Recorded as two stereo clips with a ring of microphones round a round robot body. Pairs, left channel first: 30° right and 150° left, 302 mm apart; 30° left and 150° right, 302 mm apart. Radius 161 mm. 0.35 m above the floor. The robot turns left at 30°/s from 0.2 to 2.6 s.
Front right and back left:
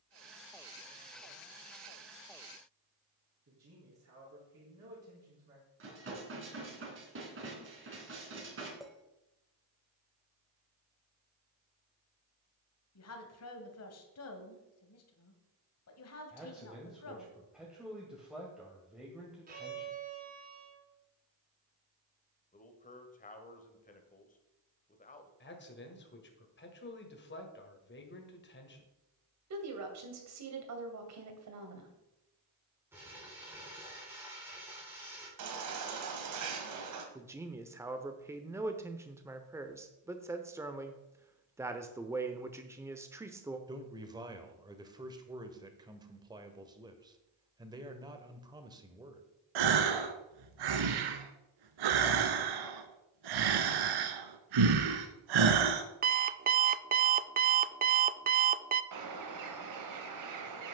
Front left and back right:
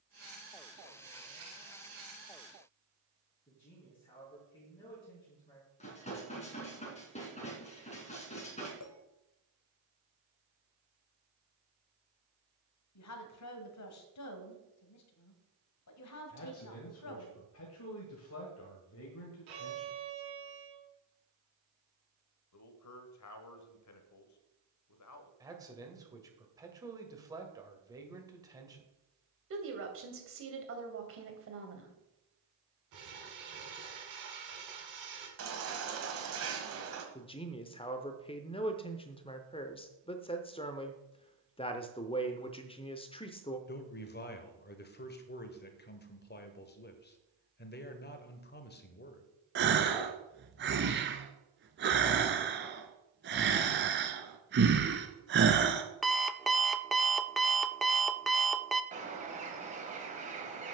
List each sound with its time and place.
3.5 s a man speaking: 105° left, 4.5 m
5.8 s dishes clattering: 100° left, 3 m
8.8 s a clink: 60° left, 1.2 m
12.9 s a woman speaking: 5° left, 1.9 m
16.3 s a man speaking: 65° left, 1.7 m
19.5 s a violin: 145° right, 2 m
22.5 s a man speaking: 30° left, 1.6 m
25.4 s a man speaking: 75° right, 1.9 m
29.5 s a woman speaking: 170° left, 2.5 m
32.9 s crumpling: 130° right, 4 m
35.4 s a baby crying: 170° left, 1.8 m
37.1 s a man speaking: 80° left, 0.9 m
43.7 s a man speaking: 75° left, 1.3 m
49.5 s a gasp: 155° left, 1.1 m
56.0 s an alarm clock: 120° left, 0.5 m
58.9 s a bird: 145° left, 1.7 m